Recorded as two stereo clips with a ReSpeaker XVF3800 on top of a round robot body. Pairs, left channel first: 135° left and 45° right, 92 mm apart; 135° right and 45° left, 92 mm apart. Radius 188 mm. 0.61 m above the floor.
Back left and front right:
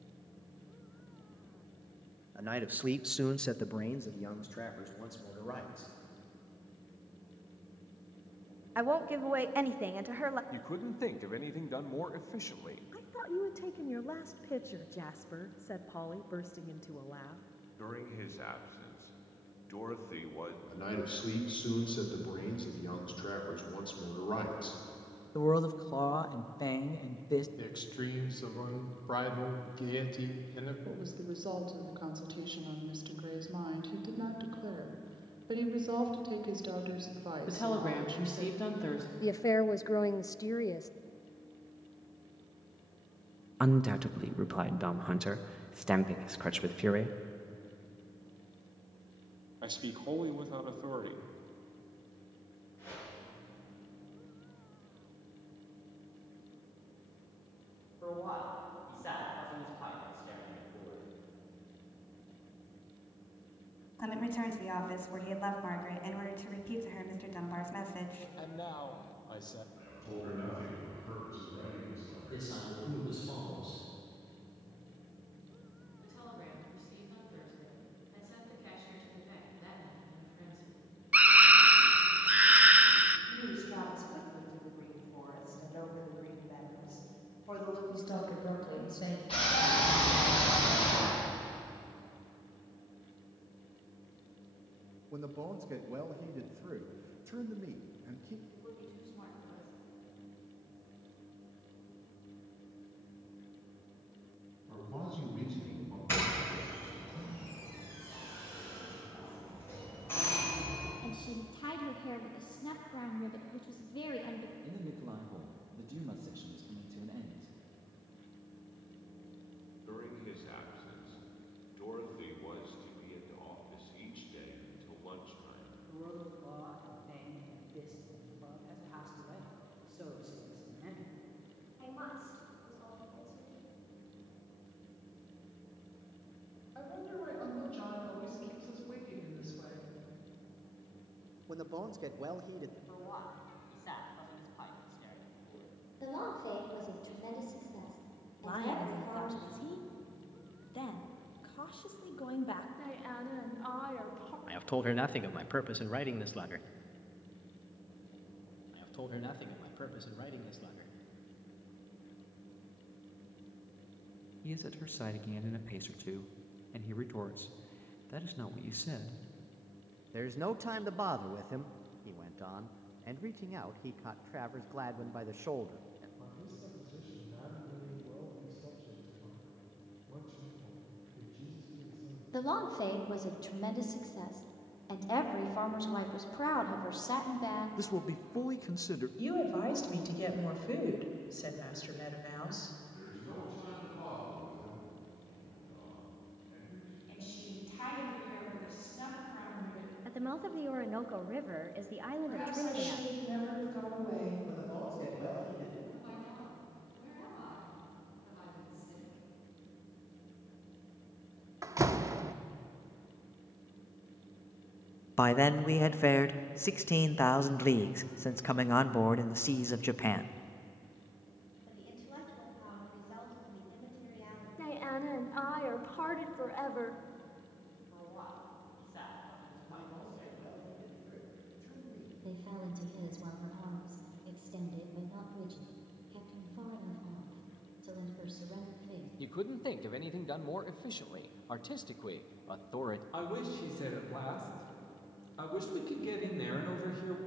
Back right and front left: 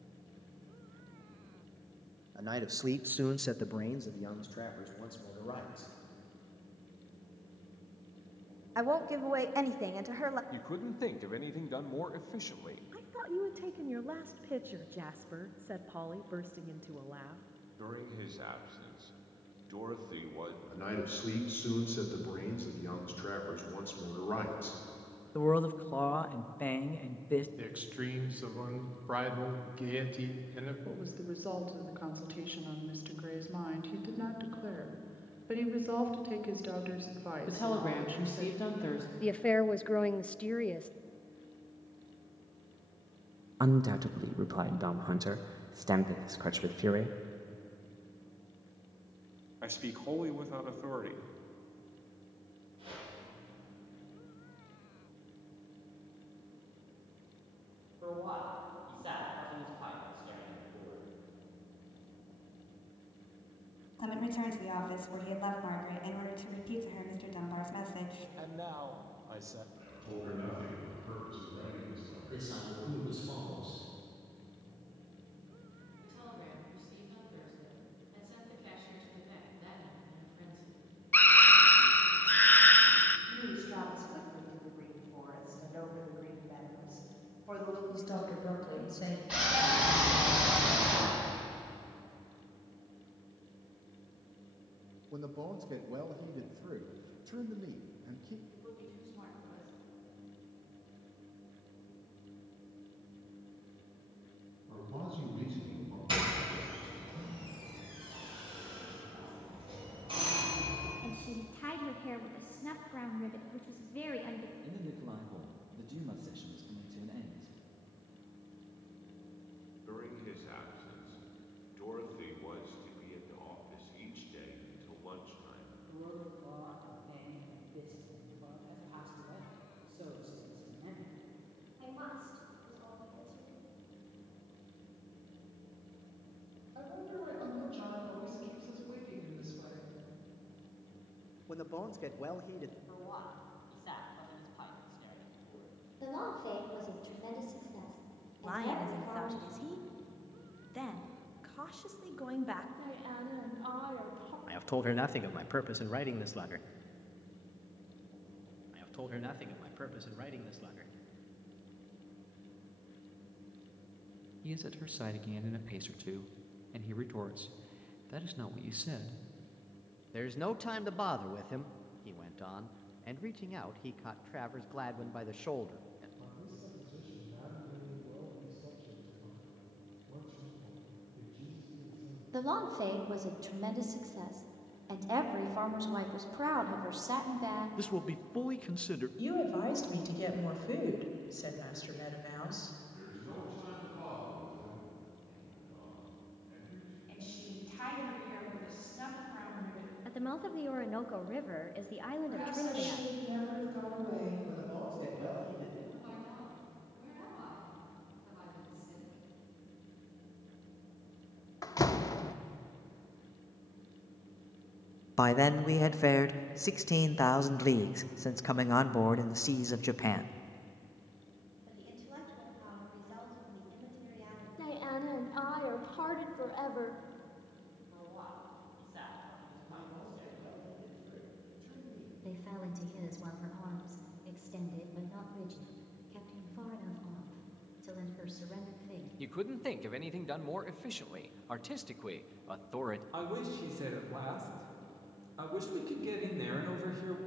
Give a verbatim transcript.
A night of sleep soon set the brains of young trappers once more to rights. I won't give away anything until her li- You couldn't think of anything done more efficiently. I thought you had taken your last picture, Jasper, said Polly, bursting into a laugh. During his absence, Dorothy was... A night of sleep soon set the brains of young trappers once more to rights. The world of claw and fang and fist. The extremes of unbridled gaiety and... What was the result of the consultation on Mister Gray's mind, he did not declare. But he resolved to take his daughter's advice. The telegram received on Thursday. The affair was growing mysterious. Undoubtedly, replied Dom Hunter, stamping his crutch with fury. I speak wholly without authority. For a while, he sat puffing his pipe and staring at the board. Clement returned to the office where he had left Margaret in order to repeat to her Mister Dunbar's message. And now, I said, told her nothing of the purpose of writing this letter. This I will prove as follows. The telegram received on Thursday had sent the cashier to the bank that night in a frenzy. News travels quickly through the green forest and over the green meadows, for the lily stalked abruptly and sank. When the bones get well heated through, turn the meat and keep... It would be too smart for us. For quasi reasoning of the and she tied her hair with a snuff brown ribbon, which was very under... In the Nikolai Hall, the Duma session was coming to an end. During his absence, Dorothy was to be at the office each day until lunchtime. The world of claw and fang and fist and club has passed away. So says the men. I must, was all he answered. I wonder why Uncle John always keeps us waiting in this way. When the bones get well heated... For a while, he sat puffing his pipe and staring at the board. The long fade was a tremendous success. Lions and such as he? Then, cautiously going back... Diana and I are... I have told her nothing of my purpose in writing this letter. I have told her nothing of my purpose in writing this letter. He is at her side again in a pace or two, and he retorts, that is not what you said. There is no time to bother with him, he went on, and reaching out, he caught Travers Gladwin by the shoulder. By this supposition, Madam may well be subject to Margaret. Much more, if Jesus be the Son of... The long fade was a tremendous success, and every farmer's wife was proud of her satin bag. This will be fully considered. You advised me to get more food, said Master Meadowmouse. There is no time to bother with him. And she tied her hair with a snuff brown ribbon. At the mouth of the Orinoco River is the island Perhaps of Trinidad. Perhaps I should never have gone away. When the bones get well heated. Why not? Where am I? Have I been sick? By then we had fared sixteen thousand leagues since coming on board in the seas of Japan. But the intellectual power results from the immateriality. Diana and I are parted forever. For a while, he sat puffing his pipe and staring at the board. They fell into his while her arms, extended but not rigid, kept him far enough off to lend her surrendered faith. You couldn't think of anything done more efficiently, artistically, authoritatively. I wish, he said at last, I wish we could get in there and overhear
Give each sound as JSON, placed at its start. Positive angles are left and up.
{"t": 2.4, "sound": "a man speaking", "azimuth_deg": 15, "distance_m": 0.8}
{"t": 8.8, "sound": "a woman speaking", "azimuth_deg": 10, "distance_m": 0.8}
{"t": 10.5, "sound": "a man speaking", "azimuth_deg": -175, "distance_m": 0.7}
{"t": 12.9, "sound": "a woman speaking", "azimuth_deg": 95, "distance_m": 0.6}
{"t": 17.8, "sound": "a man speaking", "azimuth_deg": 75, "distance_m": 1.2}
{"t": 20.7, "sound": "a man speaking", "azimuth_deg": 160, "distance_m": 2.5}
{"t": 25.4, "sound": "a man speaking", "azimuth_deg": 160, "distance_m": 0.8}
{"t": 27.6, "sound": "a man speaking", "azimuth_deg": 115, "distance_m": 1.6}
{"t": 30.9, "sound": "a woman speaking", "azimuth_deg": -25, "distance_m": 1.8}
{"t": 37.5, "sound": "a woman speaking", "azimuth_deg": 175, "distance_m": 1.4}
{"t": 39.2, "sound": "a woman speaking", "azimuth_deg": 155, "distance_m": 0.6}
{"t": 43.6, "sound": "a man speaking", "azimuth_deg": 35, "distance_m": 0.7}
{"t": 49.6, "sound": "a man speaking", "azimuth_deg": -20, "distance_m": 1.1}
{"t": 52.8, "sound": "a whoosh", "azimuth_deg": 70, "distance_m": 5.0}
{"t": 58.0, "sound": "a man speaking", "azimuth_deg": 75, "distance_m": 3.5}
{"t": 64.0, "sound": "a woman speaking", "azimuth_deg": -165, "distance_m": 1.5}
{"t": 68.4, "sound": "a man speaking", "azimuth_deg": 95, "distance_m": 1.1}
{"t": 69.8, "sound": "a man speaking", "azimuth_deg": 80, "distance_m": 5.0}
{"t": 72.3, "sound": "a man speaking", "azimuth_deg": 95, "distance_m": 3.5}
{"t": 76.0, "sound": "a woman speaking", "azimuth_deg": 80, "distance_m": 7.0}
{"t": 81.1, "sound": "a scream", "azimuth_deg": -95, "distance_m": 1.0}
{"t": 83.3, "sound": "a woman speaking", "azimuth_deg": 120, "distance_m": 5.0}
{"t": 87.9, "sound": "a woman speaking", "azimuth_deg": 175, "distance_m": 4.5}
{"t": 89.3, "sound": "a scream", "azimuth_deg": 120, "distance_m": 6.0}
{"t": 95.1, "sound": "a man speaking", "azimuth_deg": 10, "distance_m": 1.1}
{"t": 98.5, "sound": "a woman speaking", "azimuth_deg": 105, "distance_m": 6.5}
{"t": 104.7, "sound": "a man speaking", "azimuth_deg": 55, "distance_m": 7.0}
{"t": 106.1, "sound": "a doorbell", "azimuth_deg": 70, "distance_m": 5.5}
{"t": 111.0, "sound": "a woman speaking", "azimuth_deg": 155, "distance_m": 1.1}
{"t": 114.6, "sound": "a man speaking", "azimuth_deg": 10, "distance_m": 1.3}
{"t": 119.9, "sound": "a man speaking", "azimuth_deg": 160, "distance_m": 3.0}
{"t": 125.9, "sound": "a man speaking", "azimuth_deg": 40, "distance_m": 2.0}
{"t": 131.8, "sound": "a woman speaking", "azimuth_deg": 75, "distance_m": 6.5}
{"t": 136.8, "sound": "a woman speaking", "azimuth_deg": 60, "distance_m": 5.5}
{"t": 141.5, "sound": "a man speaking", "azimuth_deg": -80, "distance_m": 0.9}
{"t": 142.9, "sound": "a man speaking", "azimuth_deg": 180, "distance_m": 2.5}
{"t": 146.0, "sound": "a woman speaking", "azimuth_deg": 180, "distance_m": 3.5}
{"t": 148.4, "sound": "a woman speaking", "azimuth_deg": 130, "distance_m": 1.4}
{"t": 152.8, "sound": "a woman speaking", "azimuth_deg": 50, "distance_m": 1.9}
{"t": 154.5, "sound": "a man speaking", "azimuth_deg": -165, "distance_m": 0.7}
{"t": 158.7, "sound": "a man speaking", "azimuth_deg": 120, "distance_m": 1.0}
{"t": 164.4, "sound": "a man speaking", "azimuth_deg": 100, "distance_m": 0.9}
{"t": 170.1, "sound": "a man speaking", "azimuth_deg": -65, "distance_m": 0.6}
{"t": 176.2, "sound": "a man speaking", "azimuth_deg": 45, "distance_m": 3.0}
{"t": 182.3, "sound": "a woman speaking", "azimuth_deg": 90, "distance_m": 1.5}
{"t": 187.8, "sound": "a man speaking", "azimuth_deg": 155, "distance_m": 0.7}
{"t": 189.2, "sound": "a woman speaking", "azimuth_deg": 175, "distance_m": 2.0}
{"t": 192.9, "sound": "a man speaking", "azimuth_deg": 110, "distance_m": 5.5}
{"t": 197.1, "sound": "a woman speaking", "azimuth_deg": 145, "distance_m": 4.5}
{"t": 200.1, "sound": "a woman speaking", "azimuth_deg": -85, "distance_m": 0.9}
{"t": 202.3, "sound": "a woman speaking", "azimuth_deg": 60, "distance_m": 6.5}
{"t": 204.5, "sound": "a man speaking", "azimuth_deg": 80, "distance_m": 4.0}
{"t": 205.8, "sound": "a woman speaking", "azimuth_deg": 115, "distance_m": 6.5}
{"t": 211.6, "sound": "a door slam", "azimuth_deg": -95, "distance_m": 0.7}
{"t": 215.2, "sound": "a man speaking", "azimuth_deg": -175, "distance_m": 0.7}
{"t": 221.7, "sound": "a woman speaking", "azimuth_deg": 95, "distance_m": 4.0}
{"t": 224.6, "sound": "a woman speaking", "azimuth_deg": -165, "distance_m": 1.1}
{"t": 227.9, "sound": "a man speaking", "azimuth_deg": 90, "distance_m": 5.0}
{"t": 229.7, "sound": "a man speaking", "azimuth_deg": 75, "distance_m": 6.5}
{"t": 232.2, "sound": "a woman speaking", "azimuth_deg": -45, "distance_m": 1.3}
{"t": 239.2, "sound": "a man speaking", "azimuth_deg": 130, "distance_m": 0.7}
{"t": 243.1, "sound": "a man speaking", "azimuth_deg": 95, "distance_m": 2.5}